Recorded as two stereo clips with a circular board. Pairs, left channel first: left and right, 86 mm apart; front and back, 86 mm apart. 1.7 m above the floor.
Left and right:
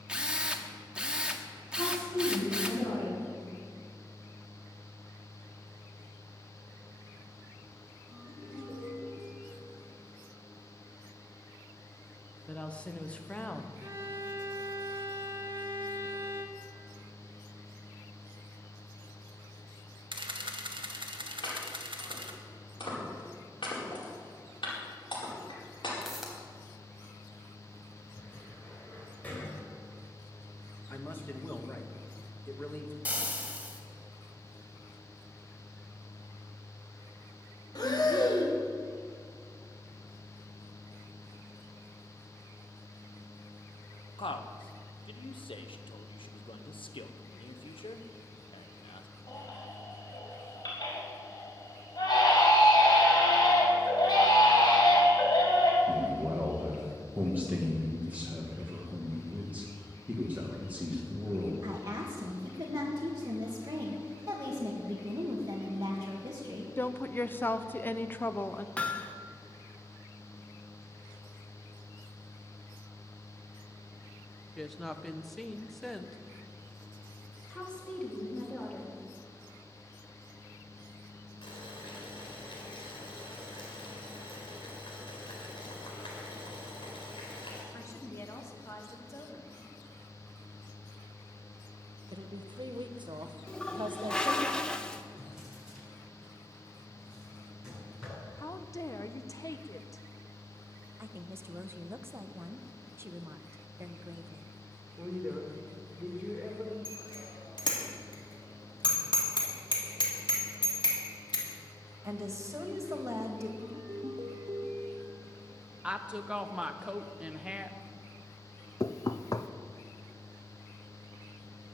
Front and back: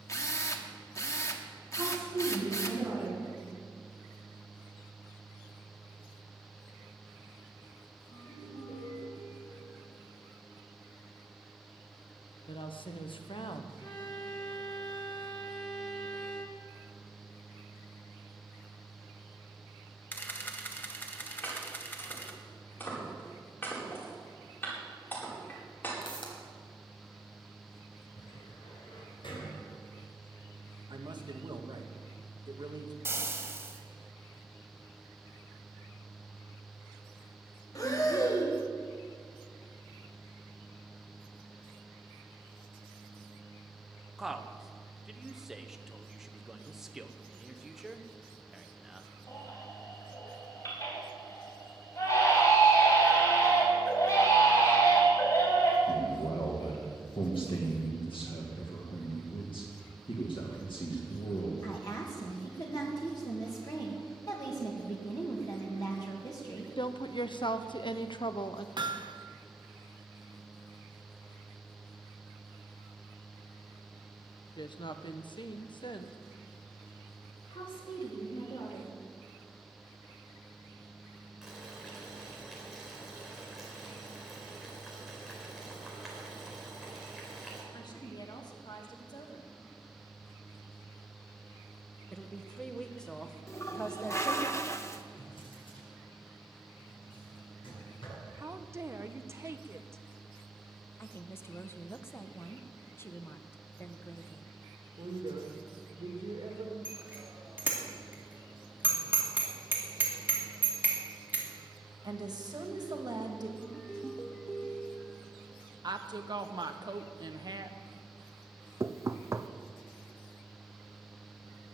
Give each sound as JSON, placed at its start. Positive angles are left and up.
{"t": 0.1, "sound": "a drill", "azimuth_deg": -20, "distance_m": 1.4}
{"t": 1.7, "sound": "a woman speaking", "azimuth_deg": 130, "distance_m": 8.0}
{"t": 8.1, "sound": "a ringtone", "azimuth_deg": -25, "distance_m": 7.0}
{"t": 12.5, "sound": "a woman speaking", "azimuth_deg": 15, "distance_m": 1.2}
{"t": 13.8, "sound": "a violin", "azimuth_deg": -30, "distance_m": 1.6}
{"t": 20.1, "sound": "a camera shutter", "azimuth_deg": -70, "distance_m": 1.5}
{"t": 21.4, "sound": "chopping", "azimuth_deg": 70, "distance_m": 5.0}
{"t": 26.0, "sound": "a pop", "azimuth_deg": -5, "distance_m": 3.5}
{"t": 28.1, "sound": "a cupboard door", "azimuth_deg": 20, "distance_m": 4.5}
{"t": 30.9, "sound": "a man speaking", "azimuth_deg": 155, "distance_m": 1.6}
{"t": 33.0, "sound": "frying", "azimuth_deg": -145, "distance_m": 1.8}
{"t": 37.8, "sound": "breathing", "azimuth_deg": 50, "distance_m": 1.5}
{"t": 44.2, "sound": "a man speaking", "azimuth_deg": 95, "distance_m": 1.1}
{"t": 49.3, "sound": "a baby crying", "azimuth_deg": 55, "distance_m": 5.0}
{"t": 55.9, "sound": "a man speaking", "azimuth_deg": -20, "distance_m": 2.0}
{"t": 61.6, "sound": "a woman speaking", "azimuth_deg": -40, "distance_m": 1.9}
{"t": 66.8, "sound": "a woman speaking", "azimuth_deg": 25, "distance_m": 0.8}
{"t": 68.8, "sound": "hammering", "azimuth_deg": 165, "distance_m": 1.1}
{"t": 74.6, "sound": "a woman speaking", "azimuth_deg": 5, "distance_m": 0.9}
{"t": 77.5, "sound": "a woman speaking", "azimuth_deg": 10, "distance_m": 3.5}
{"t": 81.4, "sound": "boiling", "azimuth_deg": 95, "distance_m": 4.5}
{"t": 87.7, "sound": "a woman speaking", "azimuth_deg": 35, "distance_m": 2.0}
{"t": 92.1, "sound": "a woman speaking", "azimuth_deg": -80, "distance_m": 1.1}
{"t": 93.5, "sound": "a toilet flushing", "azimuth_deg": 15, "distance_m": 0.9}
{"t": 95.2, "sound": "a drawer", "azimuth_deg": -5, "distance_m": 7.5}
{"t": 98.4, "sound": "a woman speaking", "azimuth_deg": 130, "distance_m": 0.8}
{"t": 101.0, "sound": "a woman speaking", "azimuth_deg": -45, "distance_m": 0.8}
{"t": 105.0, "sound": "a woman speaking", "azimuth_deg": -170, "distance_m": 2.0}
{"t": 106.8, "sound": "a bicycle bell", "azimuth_deg": 110, "distance_m": 2.5}
{"t": 112.0, "sound": "a woman speaking", "azimuth_deg": -145, "distance_m": 1.8}
{"t": 113.6, "sound": "a ringtone", "azimuth_deg": -80, "distance_m": 1.5}
{"t": 115.8, "sound": "a woman speaking", "azimuth_deg": -165, "distance_m": 1.0}
{"t": 118.8, "sound": "knocking", "azimuth_deg": 130, "distance_m": 0.5}